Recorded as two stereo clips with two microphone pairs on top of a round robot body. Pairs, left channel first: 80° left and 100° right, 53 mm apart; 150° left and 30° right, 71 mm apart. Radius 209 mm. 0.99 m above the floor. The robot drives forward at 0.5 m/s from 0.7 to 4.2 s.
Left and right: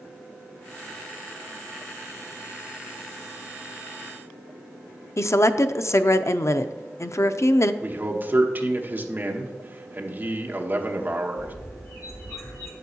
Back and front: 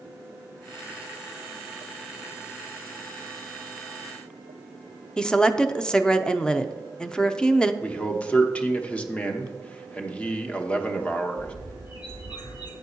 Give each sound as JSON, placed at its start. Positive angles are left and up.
{"t": 5.2, "sound": "a woman speaking", "azimuth_deg": 70, "distance_m": 0.6}
{"t": 7.8, "sound": "a man speaking", "azimuth_deg": -145, "distance_m": 1.1}
{"t": 11.4, "sound": "a bird", "azimuth_deg": 115, "distance_m": 1.1}